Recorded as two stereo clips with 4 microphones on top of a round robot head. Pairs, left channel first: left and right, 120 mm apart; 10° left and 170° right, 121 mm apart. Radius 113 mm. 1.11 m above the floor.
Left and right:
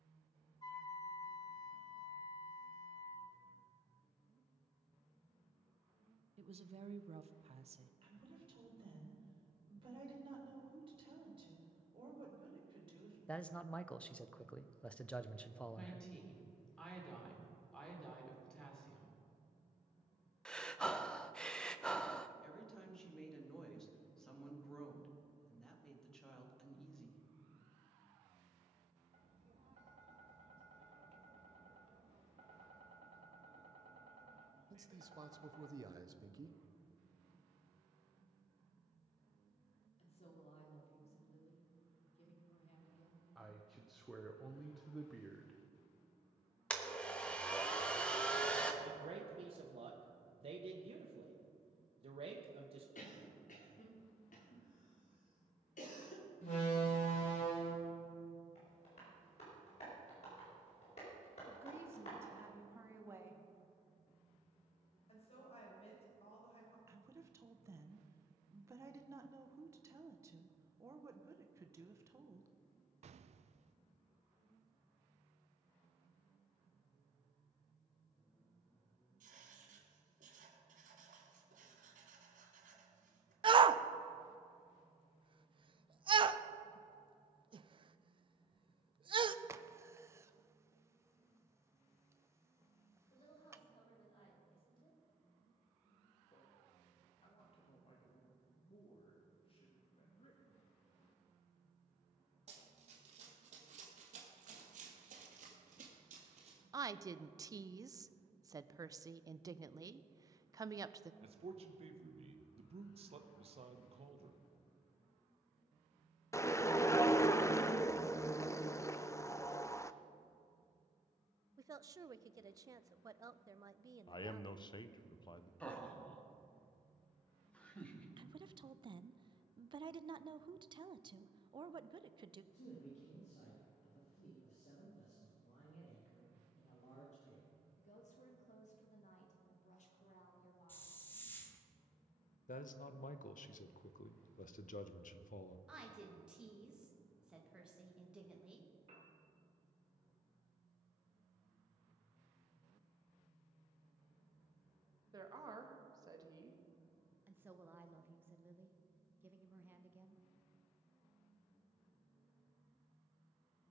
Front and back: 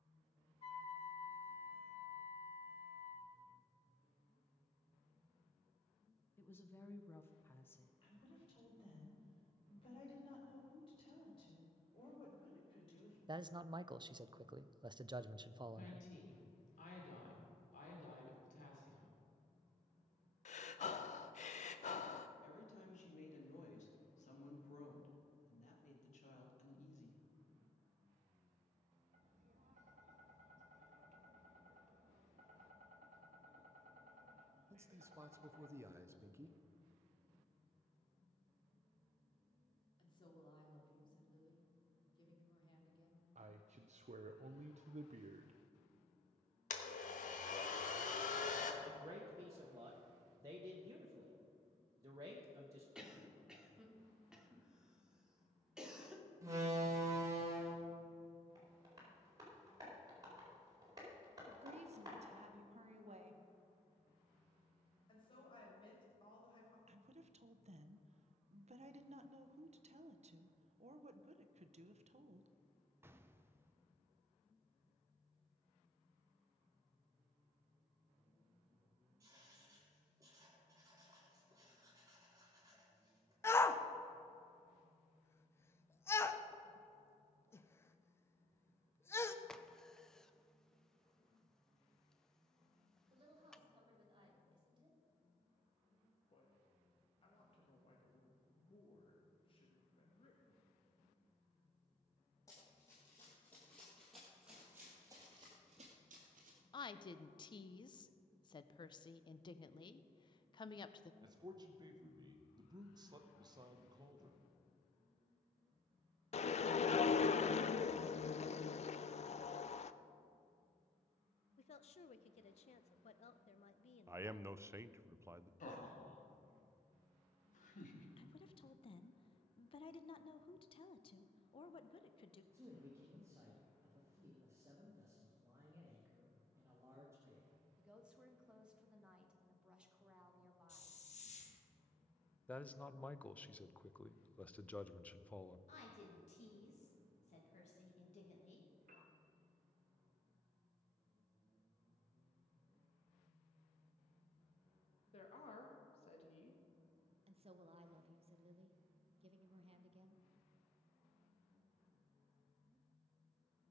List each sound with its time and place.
0.6 s a flute: 45° left, 1.5 m
6.4 s a woman speaking: 60° right, 0.6 m
8.0 s a woman speaking: 45° right, 4 m
13.3 s a man speaking: 165° left, 0.5 m
15.7 s a woman speaking: 5° left, 3.5 m
20.4 s breathing: 5° left, 0.7 m
22.4 s a woman speaking: 5° left, 2.5 m
29.1 s tapping: 135° right, 1.1 m
34.7 s a man speaking: 120° right, 0.8 m
40.0 s a woman speaking: 60° left, 3 m
43.4 s a man speaking: straight behind, 0.6 m
46.7 s a blender: 10° left, 1.2 m
48.8 s a man speaking: 115° right, 1.2 m
53.0 s a cough: 105° left, 2.5 m
56.4 s a door slam: 125° left, 3 m
58.5 s tapping: 130° left, 4.5 m
61.5 s a woman speaking: 160° right, 1.3 m
65.1 s a woman speaking: 55° left, 4.5 m
66.9 s a woman speaking: 155° right, 0.8 m
73.0 s an explosion: 100° right, 0.5 m
79.2 s writing: 100° right, 2 m
83.4 s a shout: 55° right, 0.6 m
89.5 s a crack: 70° right, 0.7 m
93.1 s a woman speaking: 140° left, 4 m
96.3 s a man speaking: 50° left, 1.8 m
102.5 s running footsteps: 60° right, 2.5 m; by 106.6 s 145° right, 1.6 m
106.7 s a woman speaking: 35° right, 0.6 m
111.2 s a man speaking: 120° right, 1.2 m
116.3 s a whoosh: 25° left, 0.5 m
121.6 s a woman speaking: 25° right, 0.5 m
124.1 s a man speaking: 125° left, 0.6 m
125.6 s laughter: 10° left, 1.9 m
128.2 s a woman speaking: 40° right, 0.5 m
132.5 s a man speaking: 120° left, 1.7 m
137.8 s a woman speaking: 105° left, 1.5 m
140.7 s a hiss: 15° left, 1.6 m
142.5 s a man speaking: 90° left, 0.6 m
145.7 s a woman speaking: 10° right, 1.9 m
148.9 s a piano: 150° right, 1.4 m
155.1 s a woman speaking: 30° right, 1.5 m
157.3 s a woman speaking: 160° right, 1.0 m